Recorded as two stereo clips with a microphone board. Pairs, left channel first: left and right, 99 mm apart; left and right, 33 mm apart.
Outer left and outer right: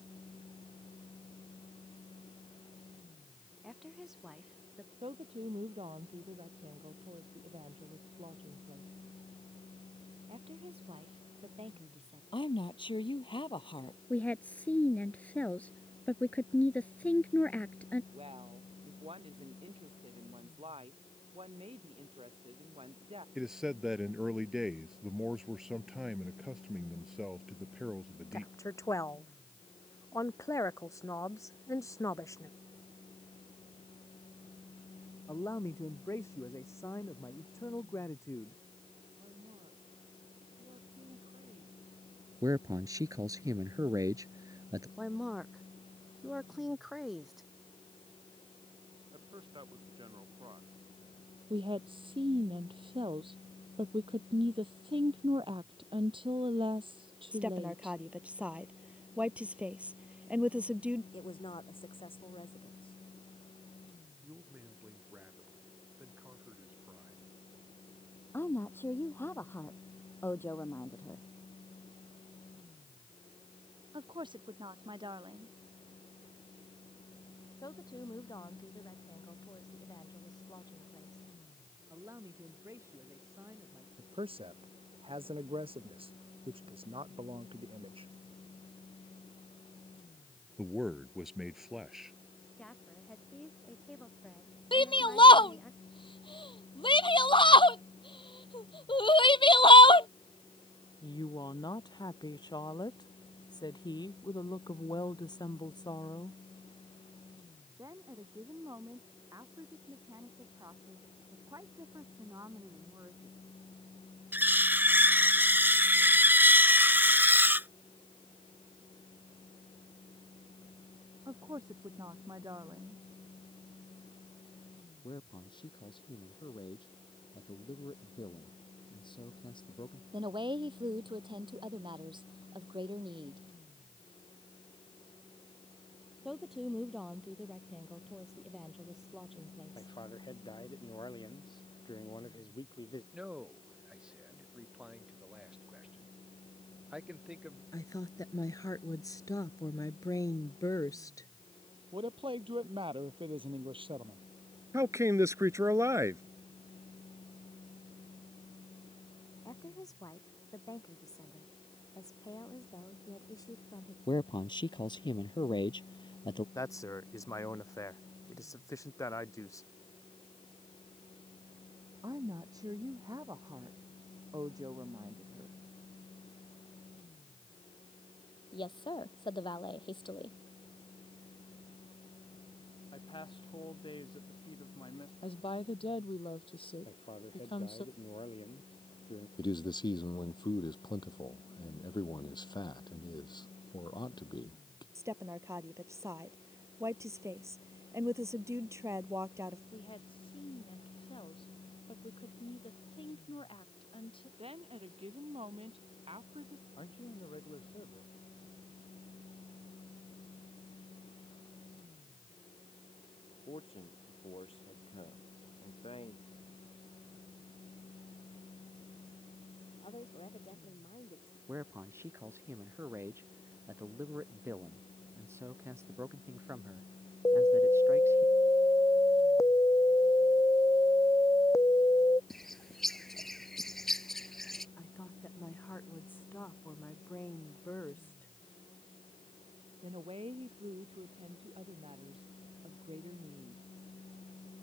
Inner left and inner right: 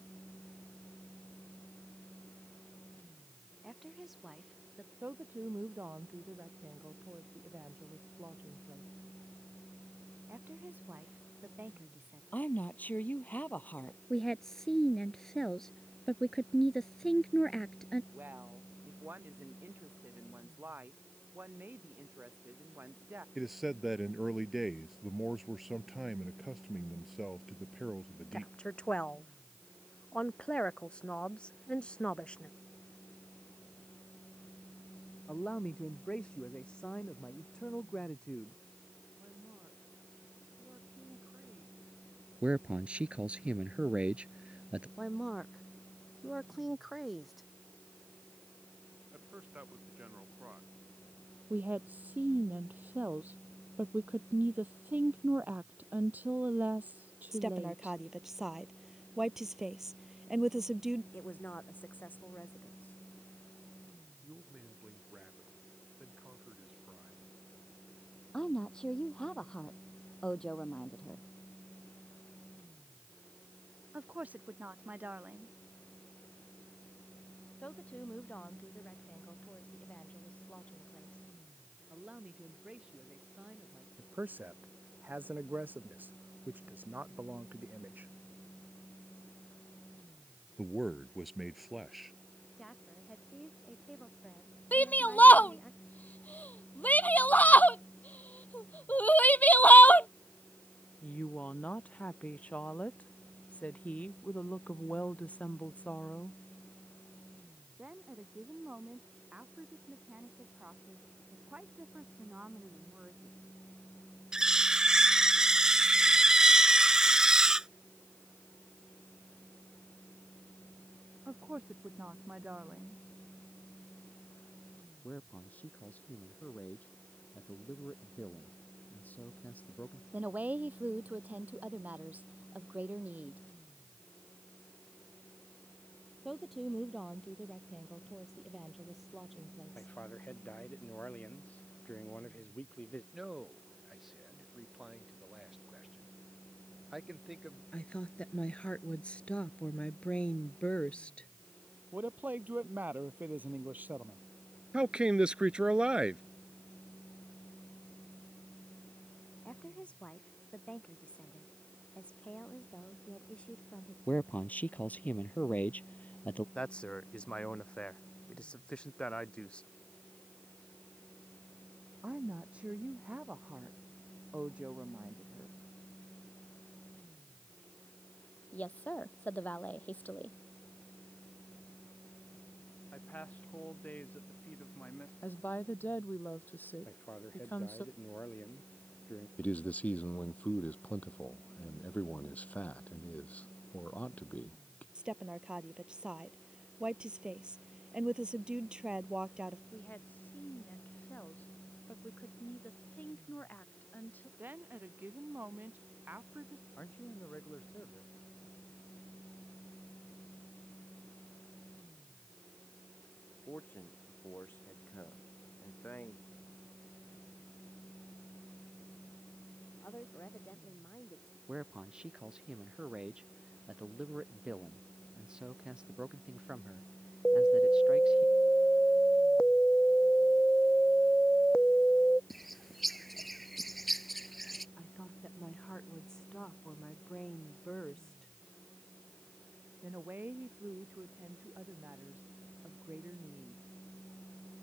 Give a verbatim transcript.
After his wife, the so the two moved on through the rectangle towards the evangelist's lodging place. After his wife, the banker descended. I'm not sure you have a heart. We had seen and felt, but we could neither think nor act. Un well, if one isn't interested in one's life, one may be interested in one's death. It is said that in early days, the Moors were some time in accustoming themselves to the perils of the deep. Chapter twelve. On clerical snobs and snobbishness. Allow me to embrace you as a sign of my eternal gratitude. Whereupon she calls him in her rage, let the Why, Mark, you are clean crazed. At first that was the general cry. We had seen and felt, but we could neither think nor act until, alas, too Stepan late. Arkadyevitch sighed, wiped his face, and with a subdued... It was not a successful residence. The old man blinked rapidly, then conquered his pride. I'm not sure you have a heart, Ojo reminded her. Of course it would not, my darling. So the two moved on through the rectangle towards the evangelist's lodging place. Allow me to embrace you as a sign of my... The percept has an aggressiveness which does not belong to the image. The Word was made flesh. Jasper had seized a table spread. Leave me alone! Leave me alone! Leave me alone! You are not happy, Charlotte, said he, with a look of well-dissembled sorrow. Then, at a given moment, after this mechanical process, a quite different phenomenon emerges. Of course it would not, my darling. Whereupon she calls him in her rage a deliberate villain, and so casts the broken... Then away he flew to attend to other matters of greater need. So the two moved on through the rectangle towards the evangelist's lodging place. My father had died at New Orleans during one of his weekly visits. No, I said, replying to the last question. I can think of... I thought that my heart would stop or my brain burst. What a plague do it matter if it is an English settlement? How came this creature alive? After his wife, the banker descended, as pale as though he had issued from his... Whereupon she calls him in her rage... That, sir, is my own affair. It is sufficient that I do so. I'm not sure you have a heart, Ojo reminded her. Yes, sir, said the valet hastily. I passed whole days at the feet of my mistress. As by the dead we love to sit. My father had died so at New Orleans. During it is the season when food is plentiful, and everyone is fat and is, or ought to be. Stepan Arkadyevitch sighed, wiped his face, and with a subdued tread walked out of... We had seen and felt, but we could neither think nor act until... Then, at a given moment, after the... Aren't you in the regular service? Fortune, of course, had come, and things... Others were evidently minded. Whereupon she calls him in her rage a deliberate villain, and so casts the broken thing from her, as that it strikes him. I thought that my heart would stop or my brain burst. Then away he flew to attend to other matters of greater need.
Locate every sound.
3.6 s a woman speaking: 5° right (ahead or behind)
5.0 s a woman speaking: 75° right (ahead or behind)
10.3 s a woman speaking: 75° right (ahead or behind)
12.3 s a woman speaking: 55° left (ahead or behind)
14.1 s a woman speaking: 15° left (ahead or behind)
18.1 s a woman speaking: 80° right
23.4 s a man speaking: 5° right (ahead or behind)
28.3 s a woman speaking: 30° left (ahead or behind)
35.3 s a man speaking: 30° left (ahead or behind)
39.2 s a woman speaking: 80° right
42.4 s a man speaking: 40° right (ahead or behind)
45.0 s a woman speaking: centre (ahead or behind)
49.1 s a man speaking: 55° right (ahead or behind)
51.5 s a woman speaking: 60° right (ahead or behind)
57.3 s a woman speaking: 15° right (ahead or behind)
61.1 s a woman speaking: 65° left (ahead or behind)
64.2 s a man speaking: 20° right (ahead or behind)
68.3 s a woman speaking: 25° left (ahead or behind)
73.9 s a woman speaking: 55° right (ahead or behind)
77.6 s a woman speaking: 40° left (ahead or behind)
81.9 s a man speaking: 30° right (ahead or behind)
84.0 s a man speaking: 70° right (ahead or behind)
90.6 s a man speaking: 5° right (ahead or behind)
92.6 s a woman speaking: 5° left (ahead or behind)
94.7 s a shout: 60° left (ahead or behind)
101.0 s a woman speaking: 45° left (ahead or behind)
107.8 s a woman speaking: 35° right (ahead or behind)
114.3 s cutlery clinking: 20° right (ahead or behind)
121.2 s a woman speaking: 40° right (ahead or behind)
125.0 s a man speaking: 55° left (ahead or behind)
130.1 s a woman speaking: 55° right (ahead or behind)
136.2 s a woman speaking: 5° right (ahead or behind)
139.8 s a man speaking: 50° left (ahead or behind)
143.1 s a man speaking: 10° right (ahead or behind)
147.7 s a woman speaking: 35° left (ahead or behind)
151.9 s a man speaking: 60° right (ahead or behind)
154.7 s a man speaking: 30° right (ahead or behind)
159.4 s a woman speaking: 40° left (ahead or behind)
164.1 s a man speaking: 50° left (ahead or behind)
166.6 s a man speaking: 35° left (ahead or behind)
172.0 s a woman speaking: 40° right (ahead or behind)
178.5 s a woman speaking: 55° left (ahead or behind)
182.9 s a man speaking: 55° left (ahead or behind)
185.2 s a woman speaking: 70° left (ahead or behind)
186.8 s a man speaking: 80° left
189.4 s a man speaking: 50° left (ahead or behind)
194.9 s a woman speaking: 30° right (ahead or behind)
199.7 s a woman speaking: 60° left (ahead or behind)
204.4 s a woman speaking: 75° right (ahead or behind)
206.8 s a man speaking: 65° left (ahead or behind)
213.5 s a man speaking: 75° left (ahead or behind)
219.8 s a woman speaking: 80° left
221.5 s a man speaking: 25° right (ahead or behind)
227.2 s an alarm: 30° left (ahead or behind)
232.3 s a bird: 5° left (ahead or behind)
234.8 s a woman speaking: 20° left (ahead or behind)
239.8 s a woman speaking: 75° right (ahead or behind)